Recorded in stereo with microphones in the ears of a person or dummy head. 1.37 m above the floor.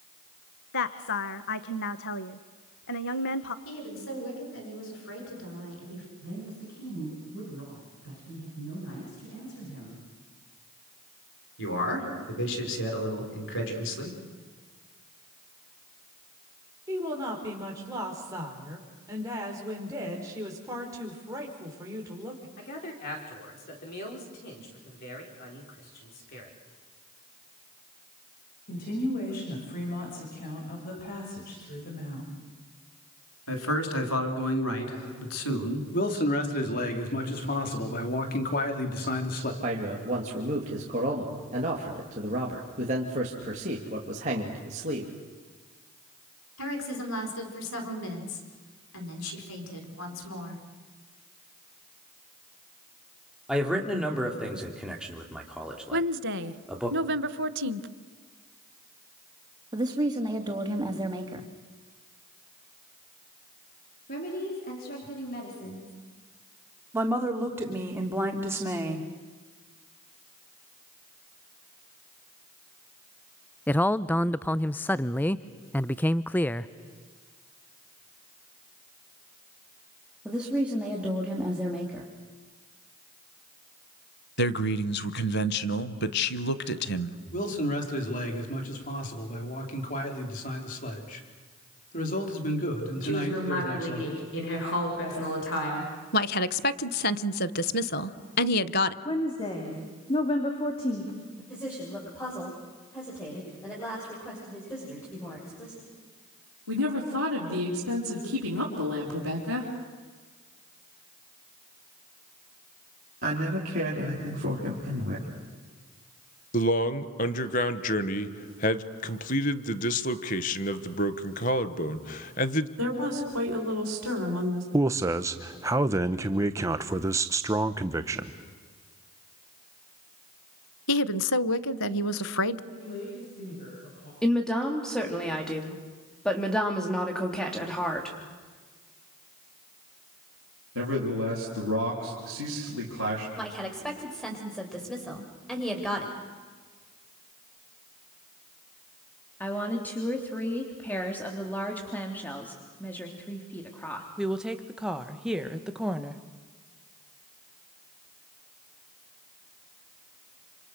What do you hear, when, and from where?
0.7 s a woman speaking: 65° left (ahead or behind), 0.7 m
3.6 s a woman speaking: 70° left (ahead or behind), 5.5 m
6.2 s a woman speaking: 80° left, 9 m
11.6 s a man speaking: 70° left (ahead or behind), 5 m
16.9 s a woman speaking: 20° right (ahead or behind), 5 m
22.6 s a man speaking: 45° left (ahead or behind), 5 m
28.7 s a woman speaking: 40° left (ahead or behind), 6 m
33.5 s a man speaking: 85° left, 3 m
35.9 s a man speaking: 45° left (ahead or behind), 3 m
39.6 s a man speaking: 40° right (ahead or behind), 2.5 m
46.6 s a woman speaking: 75° left (ahead or behind), 4.5 m
53.5 s a man speaking: 5° right (ahead or behind), 3 m
55.9 s a woman speaking: 65° right (ahead or behind), 0.9 m
59.7 s a woman speaking: 20° right (ahead or behind), 3 m
64.1 s a woman speaking: 55° left (ahead or behind), 3.5 m
66.9 s a woman speaking: 15° right (ahead or behind), 3 m
73.7 s a man speaking: 10° left (ahead or behind), 0.5 m
80.2 s a woman speaking: 5° right (ahead or behind), 3 m
84.4 s a man speaking: 60° left (ahead or behind), 0.9 m
87.3 s a man speaking: 45° left (ahead or behind), 4 m
93.0 s a woman speaking: 75° left (ahead or behind), 4.5 m
96.1 s a woman speaking: 55° left (ahead or behind), 0.8 m
99.0 s a woman speaking: 25° left (ahead or behind), 2.5 m
101.4 s a woman speaking: 15° left (ahead or behind), 7.5 m
106.7 s a woman speaking: 75° right (ahead or behind), 4 m
113.2 s a man speaking: 50° right (ahead or behind), 3.5 m
116.5 s a man speaking: 45° left (ahead or behind), 1.3 m
122.8 s a woman speaking: 85° right, 3.5 m
124.7 s a man speaking: 15° right (ahead or behind), 1.0 m
130.9 s a woman speaking: 70° left (ahead or behind), 0.8 m
132.7 s a woman speaking: 60° left (ahead or behind), 8 m
134.2 s a woman speaking: 5° left (ahead or behind), 3 m
140.8 s a man speaking: 75° right (ahead or behind), 3 m
143.4 s a woman speaking: centre (ahead or behind), 5 m
149.4 s a woman speaking: 10° left (ahead or behind), 3.5 m
154.2 s a woman speaking: 5° right (ahead or behind), 1.7 m